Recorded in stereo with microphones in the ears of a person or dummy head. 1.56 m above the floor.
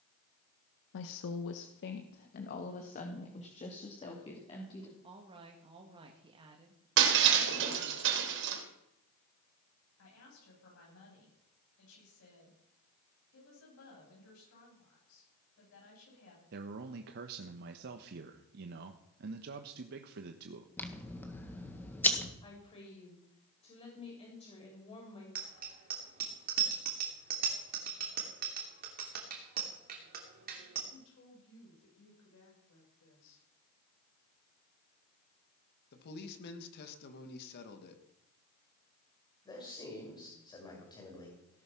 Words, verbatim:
My soul was faint, and all of a sudden it was just as though he had emptied it. All right, all right, he added. What did you do? I asked her for my money, and she said it was a bug in her strong box, but that I should have it. There are only Carson and myself here, you know, and the job's too big for the two of us. I pray you to let me enter and warm my. Who told you that you could act like this? The policeman's testimony settled it. "There seems," said Michael timidly,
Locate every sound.
0.9 s a woman speaking: 70° left (ahead or behind), 1.2 m; by 4.9 s 25° left (ahead or behind), 3 m
5.0 s a woman speaking: 30° right (ahead or behind), 1.6 m
7.0 s breaking glass: 65° right (ahead or behind), 3 m
10.0 s a woman speaking: 80° left, 9.5 m
16.5 s a man speaking: 55° right (ahead or behind), 1.1 m
20.8 s scissors: 5° left (ahead or behind), 1.7 m
22.4 s a woman speaking: 30° left (ahead or behind), 7 m
25.4 s a bicycle bell: 50° right (ahead or behind), 3 m
30.9 s a woman speaking: 70° left (ahead or behind), 5.5 m
35.9 s a man speaking: 55° left (ahead or behind), 2.0 m
39.5 s a man speaking: 25° left (ahead or behind), 5.5 m